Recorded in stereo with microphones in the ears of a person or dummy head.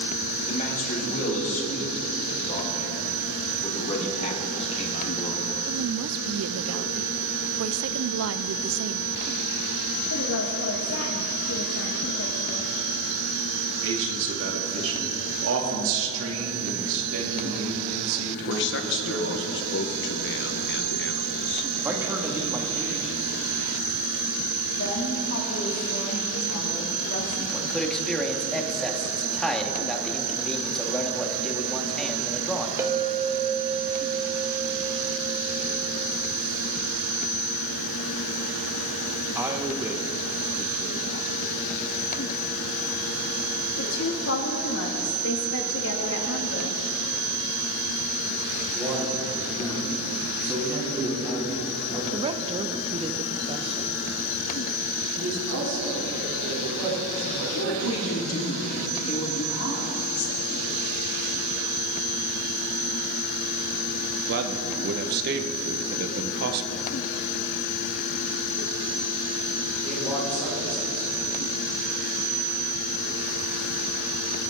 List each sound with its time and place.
0.5 s a man speaking: 45° left (ahead or behind), 6 m; by 5.6 s 30° left (ahead or behind), 3 m
5.7 s a woman speaking: 80° right, 0.6 m
10.1 s a woman speaking: 80° left, 1.4 m
13.8 s a man speaking: 75° right (ahead or behind), 3 m
18.5 s a man speaking: 60° left (ahead or behind), 1.0 m
21.8 s a man speaking: 10° right (ahead or behind), 2 m
24.7 s a woman speaking: 50° left (ahead or behind), 2.5 m
27.5 s a man speaking: centre (ahead or behind), 1.6 m
32.8 s a clink: 15° right (ahead or behind), 1.1 m
39.4 s a man speaking: 10° right (ahead or behind), 0.7 m
43.8 s a woman speaking: 70° left (ahead or behind), 2 m
48.7 s a man speaking: 10° right (ahead or behind), 4 m
52.1 s a woman speaking: 30° right (ahead or behind), 0.9 m
55.1 s a woman speaking: 70° right (ahead or behind), 4 m
57.5 s a woman speaking: 90° left, 2.5 m
64.3 s a man speaking: 50° right (ahead or behind), 1.0 m
69.8 s a man speaking: 10° right (ahead or behind), 5 m